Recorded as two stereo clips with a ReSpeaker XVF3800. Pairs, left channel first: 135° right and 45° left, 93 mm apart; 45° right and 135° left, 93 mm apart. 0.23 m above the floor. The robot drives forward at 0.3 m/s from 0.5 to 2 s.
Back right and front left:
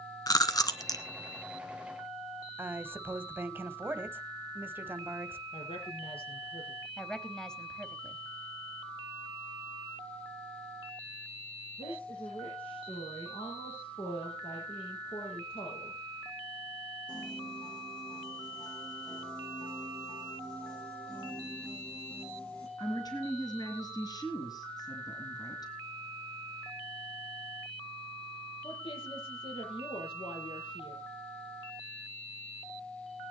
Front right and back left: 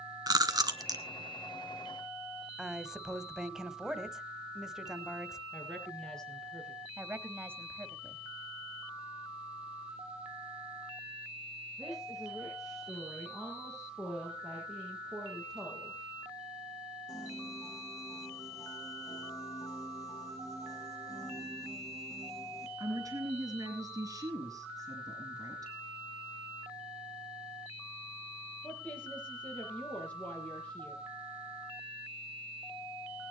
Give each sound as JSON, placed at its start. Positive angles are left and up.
{"t": 0.3, "sound": "chewing", "azimuth_deg": 180, "distance_m": 1.0}
{"t": 2.6, "sound": "a woman speaking", "azimuth_deg": 60, "distance_m": 1.0}
{"t": 5.5, "sound": "a woman speaking", "azimuth_deg": -125, "distance_m": 5.0}
{"t": 7.0, "sound": "a woman speaking", "azimuth_deg": 155, "distance_m": 1.0}
{"t": 11.8, "sound": "a woman speaking", "azimuth_deg": -135, "distance_m": 7.5}
{"t": 17.1, "sound": "a piano", "azimuth_deg": -95, "distance_m": 7.0}
{"t": 22.8, "sound": "a woman speaking", "azimuth_deg": -175, "distance_m": 4.0}
{"t": 28.6, "sound": "a woman speaking", "azimuth_deg": -120, "distance_m": 7.5}